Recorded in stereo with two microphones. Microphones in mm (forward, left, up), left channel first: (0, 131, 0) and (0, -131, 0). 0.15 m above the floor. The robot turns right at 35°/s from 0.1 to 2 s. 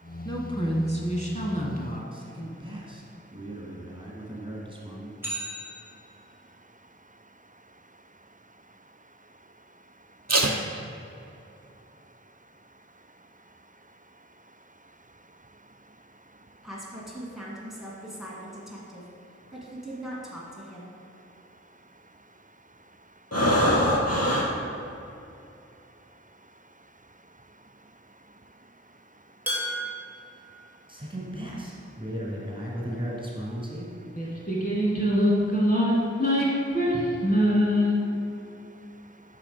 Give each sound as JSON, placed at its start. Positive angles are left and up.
{"t": 0.2, "sound": "a woman speaking", "azimuth_deg": 30, "distance_m": 1.1}
{"t": 2.1, "sound": "a man speaking", "side_deg": -20, "distance_m": 1.2}
{"t": 5.2, "sound": "a bell", "side_deg": -10, "distance_m": 1.4}
{"t": 10.3, "sound": "tape being pulled", "side_deg": -70, "distance_m": 0.8}
{"t": 16.6, "sound": "a woman speaking", "side_deg": 0, "distance_m": 1.7}
{"t": 23.3, "sound": "breathing", "side_deg": 65, "distance_m": 1.5}
{"t": 29.5, "sound": "dishes clattering", "side_deg": -5, "distance_m": 2.0}
{"t": 30.9, "sound": "a man speaking", "side_deg": -20, "distance_m": 1.7}
{"t": 34.2, "sound": "singing", "side_deg": 35, "distance_m": 1.4}